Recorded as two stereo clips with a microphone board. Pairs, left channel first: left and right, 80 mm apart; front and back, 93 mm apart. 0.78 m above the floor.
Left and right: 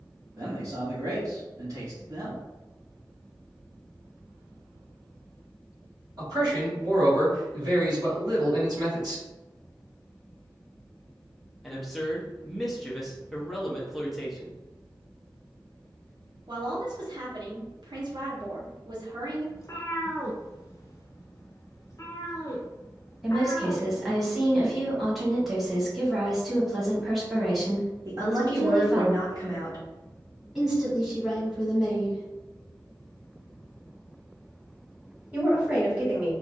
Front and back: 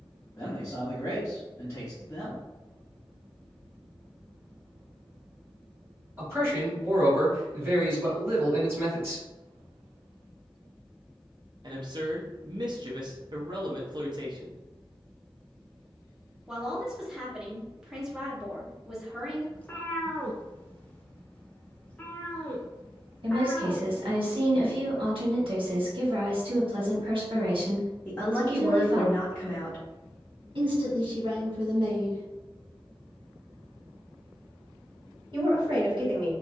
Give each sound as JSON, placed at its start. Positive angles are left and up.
{"t": 0.4, "sound": "a man speaking", "azimuth_deg": -60, "distance_m": 0.7}
{"t": 6.2, "sound": "a man speaking", "azimuth_deg": -115, "distance_m": 1.9}
{"t": 11.6, "sound": "a man speaking", "azimuth_deg": 180, "distance_m": 0.7}
{"t": 16.5, "sound": "a woman speaking", "azimuth_deg": -95, "distance_m": 1.0}
{"t": 19.6, "sound": "a cat meowing", "azimuth_deg": 65, "distance_m": 0.9}
{"t": 23.2, "sound": "a woman speaking", "azimuth_deg": 180, "distance_m": 1.3}
{"t": 28.1, "sound": "a woman speaking", "azimuth_deg": -70, "distance_m": 0.9}
{"t": 30.6, "sound": "a woman speaking", "azimuth_deg": -170, "distance_m": 1.6}
{"t": 35.3, "sound": "a woman speaking", "azimuth_deg": -160, "distance_m": 1.8}